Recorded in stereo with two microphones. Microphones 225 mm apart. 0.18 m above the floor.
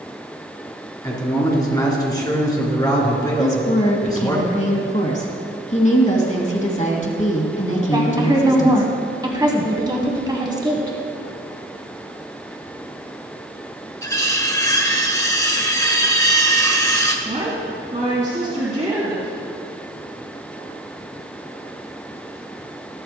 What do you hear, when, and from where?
1.0 s a man speaking: 15° left (ahead or behind), 3 m
3.4 s a woman speaking: 35° left (ahead or behind), 1.8 m
7.9 s a woman speaking: 20° right (ahead or behind), 1.0 m
14.0 s cutlery clinking: 15° left (ahead or behind), 1.3 m
17.2 s a woman speaking: 35° right (ahead or behind), 2.0 m